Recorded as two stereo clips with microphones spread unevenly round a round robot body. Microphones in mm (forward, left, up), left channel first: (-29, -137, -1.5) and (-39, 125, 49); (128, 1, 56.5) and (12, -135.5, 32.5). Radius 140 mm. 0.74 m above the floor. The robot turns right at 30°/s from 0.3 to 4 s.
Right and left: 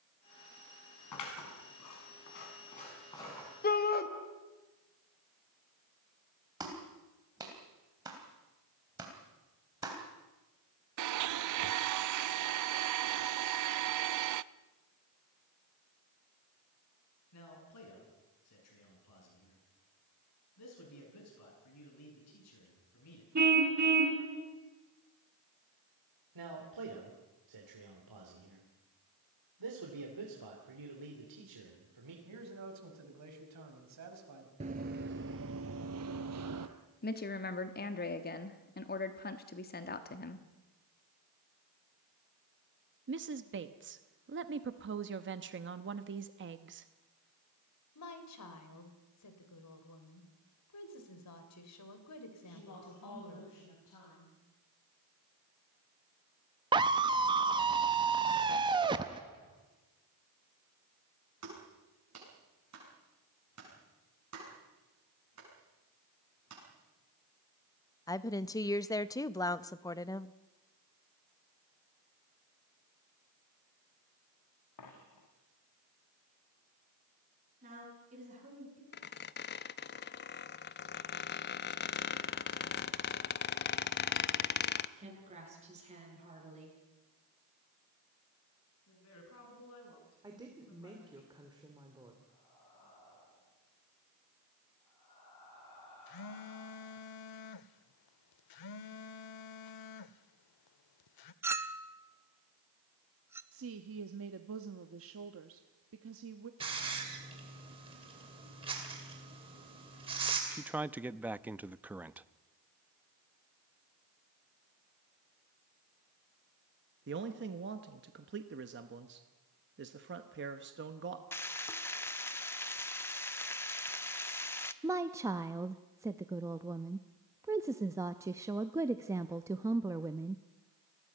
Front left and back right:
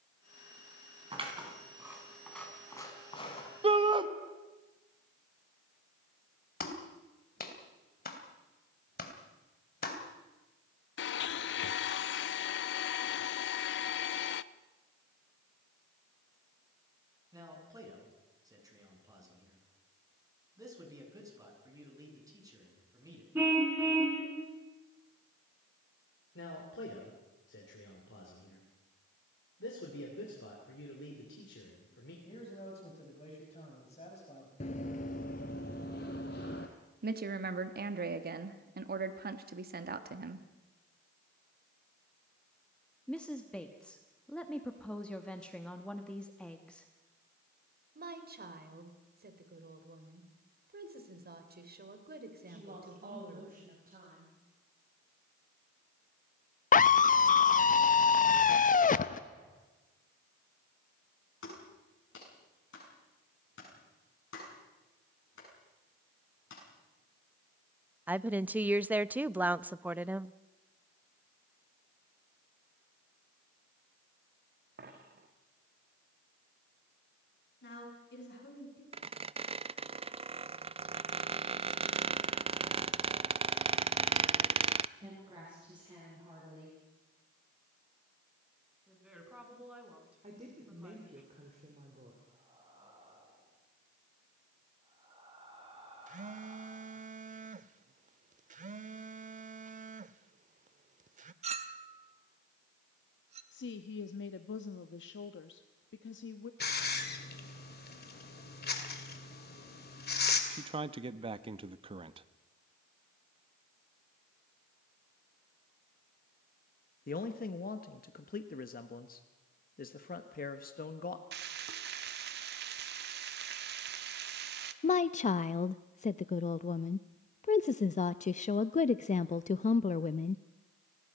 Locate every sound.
1.1 s scissors: 75° right, 6 m; by 3.5 s straight ahead, 6 m
3.6 s a shout: 100° right, 1.4 m; by 4.1 s 90° right, 1.4 m
6.6 s a clap: 15° left, 3 m
11.0 s a blender: 65° left, 0.5 m
17.3 s a man speaking: 60° right, 8 m
23.4 s a car horn: 145° left, 3 m
26.4 s a man speaking: 80° left, 3 m
32.2 s a man speaking: 115° left, 5 m
34.6 s running footsteps: 60° left, 0.8 m; by 36.7 s 100° left, 1.7 m
37.0 s a woman speaking: 130° right, 1.3 m
43.1 s a woman speaking: 140° left, 1.0 m
48.0 s a woman speaking: 105° right, 3.5 m
52.5 s a woman speaking: 90° right, 5 m
56.7 s a scream: 15° left, 0.5 m
61.4 s a clap: 55° left, 8 m
68.1 s a woman speaking: 80° right, 0.5 m
74.8 s a dropped coin: 100° right, 3.5 m
77.6 s a woman speaking: 30° left, 7.5 m
78.9 s a squeak: 90° right, 0.6 m
85.0 s a woman speaking: 160° left, 9.5 m
88.9 s a woman speaking: 45° right, 7.5 m
90.2 s a woman speaking: 170° left, 2.5 m
92.3 s breathing: 70° right, 8.5 m
96.1 s a phone buzzing: 80° right, 0.7 m
101.4 s a clink: straight behind, 0.9 m
103.5 s a woman speaking: 45° left, 0.8 m
106.6 s a hiss: 20° left, 3 m
110.5 s a man speaking: 175° right, 0.6 m
117.1 s a man speaking: 50° left, 1.0 m
121.3 s frying: 170° right, 0.8 m
124.8 s a woman speaking: 5° left, 0.5 m